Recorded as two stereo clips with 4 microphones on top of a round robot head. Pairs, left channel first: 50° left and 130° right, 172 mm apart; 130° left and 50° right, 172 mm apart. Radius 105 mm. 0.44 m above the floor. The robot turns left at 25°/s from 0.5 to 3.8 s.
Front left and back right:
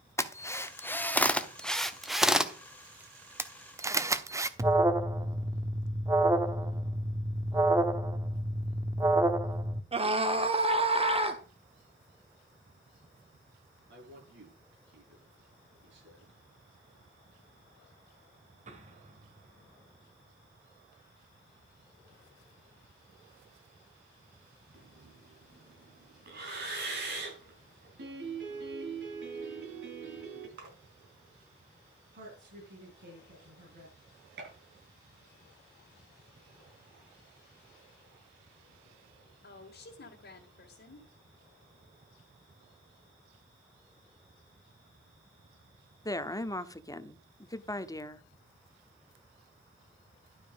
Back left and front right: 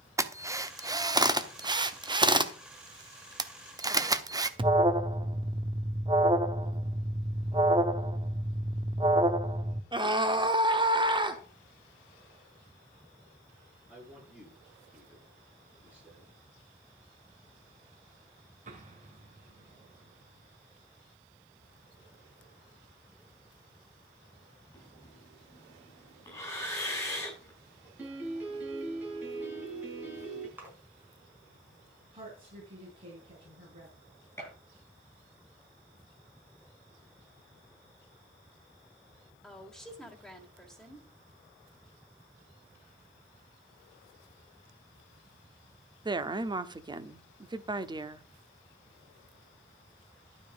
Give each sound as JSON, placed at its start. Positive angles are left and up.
{"t": 0.2, "sound": "a drill", "azimuth_deg": 0, "distance_m": 1.0}
{"t": 4.6, "sound": "an alarm", "azimuth_deg": -75, "distance_m": 1.0}
{"t": 9.9, "sound": "a scream", "azimuth_deg": -95, "distance_m": 1.2}
{"t": 13.9, "sound": "a man speaking", "azimuth_deg": -130, "distance_m": 7.0}
{"t": 18.7, "sound": "an explosion", "azimuth_deg": -90, "distance_m": 2.5}
{"t": 24.7, "sound": "breathing", "azimuth_deg": -155, "distance_m": 4.5}
{"t": 28.0, "sound": "a piano", "azimuth_deg": -130, "distance_m": 8.0}
{"t": 30.6, "sound": "a splash", "azimuth_deg": -130, "distance_m": 5.0}
{"t": 32.1, "sound": "a woman speaking", "azimuth_deg": -110, "distance_m": 4.5}
{"t": 34.4, "sound": "a gunshot", "azimuth_deg": -150, "distance_m": 8.0}
{"t": 39.4, "sound": "a woman speaking", "azimuth_deg": 45, "distance_m": 1.8}
{"t": 46.0, "sound": "a woman speaking", "azimuth_deg": -5, "distance_m": 0.9}